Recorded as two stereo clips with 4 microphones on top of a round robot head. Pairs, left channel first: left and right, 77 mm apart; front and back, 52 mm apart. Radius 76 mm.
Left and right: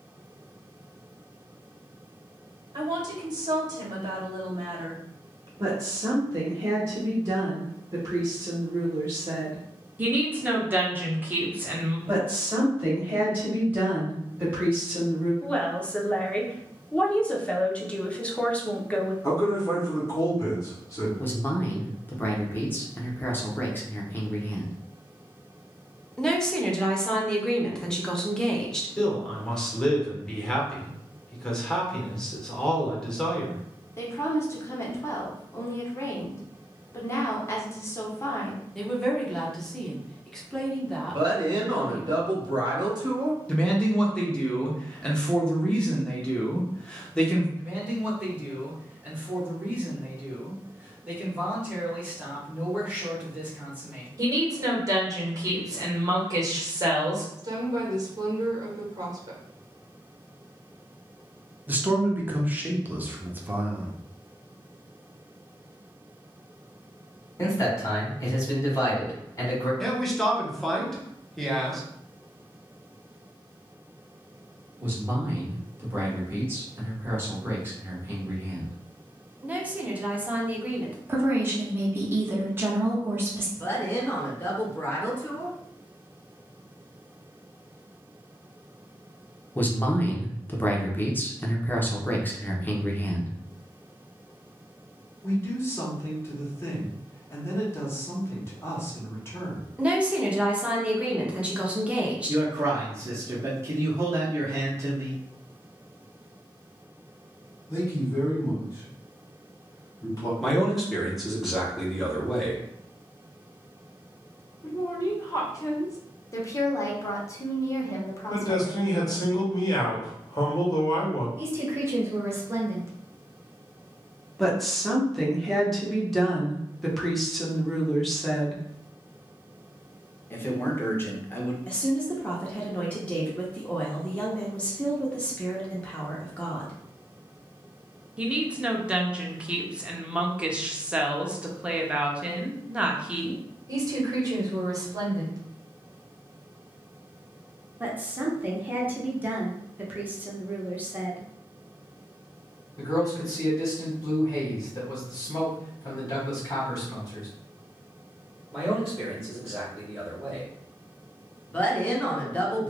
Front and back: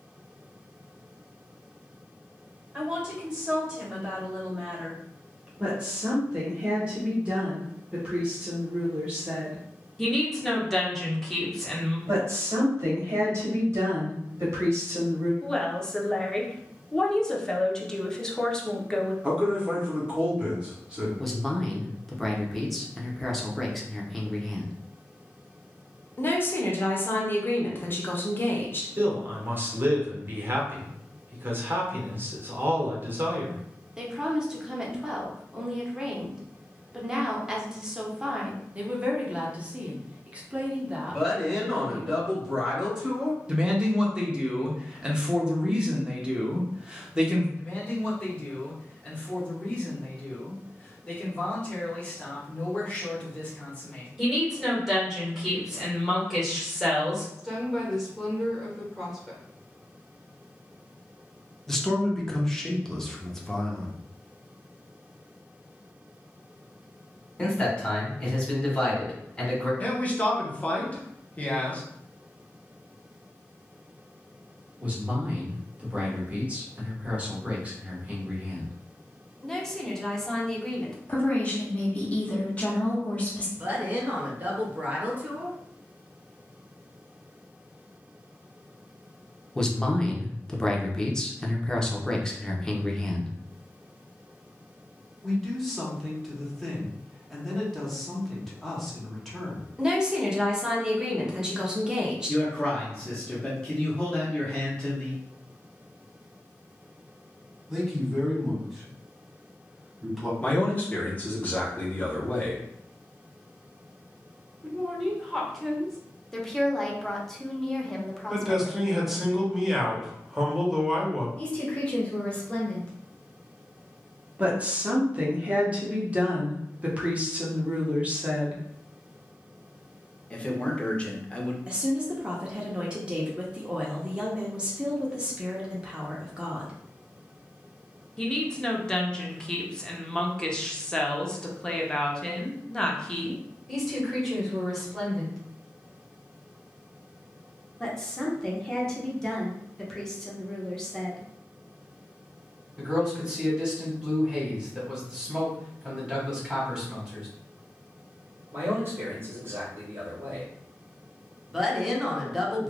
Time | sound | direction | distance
2.7 | a woman speaking | 110° right | 1.8 m
5.6 | a woman speaking | 120° right | 0.9 m
10.0 | a woman speaking | 75° right | 1.2 m
12.1 | a woman speaking | 155° right | 1.7 m
15.4 | a woman speaking | 50° left | 0.8 m
19.2 | a man speaking | 115° left | 1.0 m
21.2 | a man speaking | 85° left | 0.8 m
26.2 | a woman speaking | 10° left | 1.0 m
29.0 | a man speaking | 165° left | 1.2 m
34.0 | a woman speaking | 110° left | 1.1 m
38.8 | a woman speaking | 165° left | 1.0 m
41.1 | a woman speaking | 100° right | 1.6 m
43.5 | a man speaking | 145° left | 0.8 m
47.6 | a man speaking | 40° right | 1.4 m
54.2 | a woman speaking | 100° right | 1.5 m
57.4 | a woman speaking | 95° right | 1.4 m
61.7 | a man speaking | 70° right | 0.8 m
67.4 | a man speaking | 65° left | 1.9 m
69.8 | a man speaking | 10° left | 1.1 m
74.8 | a man speaking | 135° right | 1.4 m
79.4 | a woman speaking | 65° right | 0.9 m
81.1 | a woman speaking | 45° right | 0.9 m
83.6 | a woman speaking | 135° left | 1.2 m
89.5 | a man speaking | 60° left | 0.8 m
95.2 | a man speaking | 80° left | 1.2 m
99.8 | a woman speaking | 130° right | 0.9 m
102.3 | a man speaking | 65° right | 0.9 m
107.7 | a man speaking | 90° left | 1.8 m
110.4 | a man speaking | straight ahead | 1.0 m
114.6 | a woman speaking | 85° left | 1.4 m
116.3 | a woman speaking | 80° left | 1.0 m
118.3 | a man speaking | 95° left | 1.2 m
121.4 | a woman speaking | 55° right | 1.2 m
124.4 | a woman speaking | 175° left | 1.0 m
130.3 | a man speaking | 55° left | 0.9 m
131.7 | a woman speaking | 140° left | 0.8 m
138.2 | a woman speaking | 45° right | 0.8 m
143.7 | a woman speaking | 90° right | 1.4 m
147.8 | a woman speaking | 60° right | 1.0 m
152.8 | a man speaking | 100° left | 1.6 m
158.5 | a man speaking | 170° right | 1.6 m
161.5 | a woman speaking | 105° left | 1.0 m